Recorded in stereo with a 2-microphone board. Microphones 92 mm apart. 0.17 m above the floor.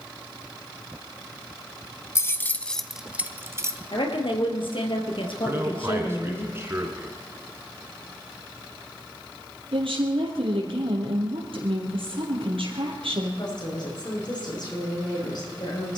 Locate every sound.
2.1 s keys jangling: 30° left (ahead or behind), 0.8 m; by 3.8 s 40° right (ahead or behind), 0.8 m
3.9 s a woman speaking: 70° left (ahead or behind), 3.5 m
5.5 s a man speaking: 25° right (ahead or behind), 2 m
9.7 s a woman speaking: 75° right (ahead or behind), 4 m
13.4 s a woman speaking: 55° left (ahead or behind), 8 m